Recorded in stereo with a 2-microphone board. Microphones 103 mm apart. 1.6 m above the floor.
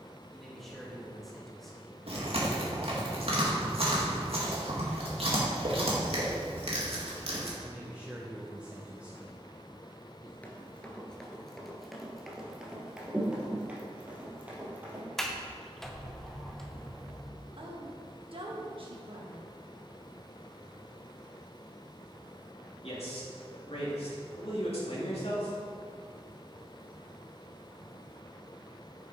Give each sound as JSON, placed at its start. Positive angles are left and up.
{"t": 0.3, "sound": "a man speaking", "side_deg": 0, "distance_m": 1.8}
{"t": 2.1, "sound": "chewing", "side_deg": -65, "distance_m": 2.0}
{"t": 7.6, "sound": "a man speaking", "side_deg": -10, "distance_m": 1.0}
{"t": 10.4, "sound": "running footsteps", "side_deg": 15, "distance_m": 1.6}
{"t": 15.2, "sound": "a sliding door", "side_deg": 5, "distance_m": 0.8}
{"t": 17.6, "sound": "a woman speaking", "side_deg": -60, "distance_m": 1.7}
{"t": 22.8, "sound": "a man speaking", "side_deg": 75, "distance_m": 2.5}